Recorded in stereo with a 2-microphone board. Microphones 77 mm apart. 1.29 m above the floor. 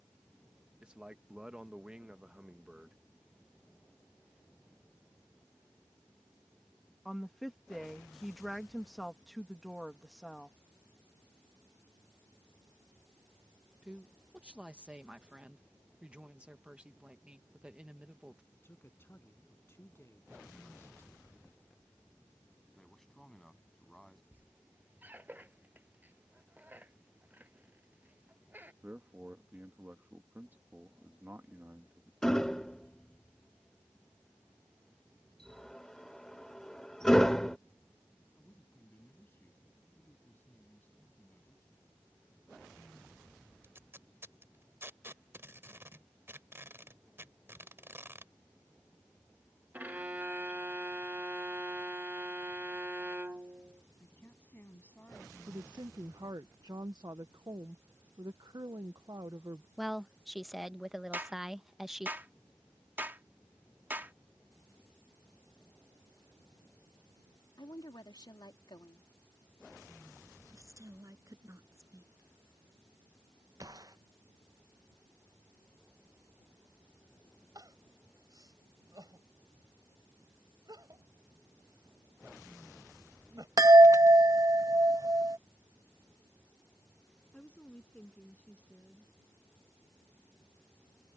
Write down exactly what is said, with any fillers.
It's like blood on the wing of a hummingbird. On the fifth day, he dragged himself to the door of the cell. To what shall I say, my friend? Rejoined Sir Percy Blakeney with an inimitable took a tugging of two days. They were strong enough to rise. Therefore, the intellectual principle is not united to the With a sinking heart, John saw the comb with a curling cloud over. Well, she said with a little sigh as she. I wonder whether she'll like going. Still, I could not speak. Thinking, she said.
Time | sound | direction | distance
0.8 | a man speaking | 10° right (ahead or behind) | ?
7.0 | a woman speaking | centre (ahead or behind) | ?
13.8 | a woman speaking | 15° right (ahead or behind) | ?
18.5 | a man speaking | 30° left (ahead or behind) | ?
22.8 | a man speaking | 5° left (ahead or behind) | ?
24.3 | a squeak | 25° right (ahead or behind) | ?
28.8 | a man speaking | 25° right (ahead or behind) | ?
32.2 | hammering | 10° left (ahead or behind) | ?
38.4 | a man speaking | 25° left (ahead or behind) | ?
43.6 | tape being pulled | 30° right (ahead or behind) | ?
49.7 | a violin | 25° right (ahead or behind) | ?
54.0 | a woman speaking | 25° left (ahead or behind) | ?
55.5 | a woman speaking | 65° right (ahead or behind) | ?
59.8 | a woman speaking | 5° right (ahead or behind) | ?
61.1 | a clap | 25° right (ahead or behind) | ?
67.6 | a woman speaking | 70° left (ahead or behind) | ?
70.5 | a woman speaking | 45° right (ahead or behind) | ?
73.6 | a gunshot | 55° right (ahead or behind) | ?
77.5 | crying | 55° right (ahead or behind) | ?
83.6 | a chime | 50° right (ahead or behind) | ?
87.3 | a woman speaking | 15° left (ahead or behind) | ?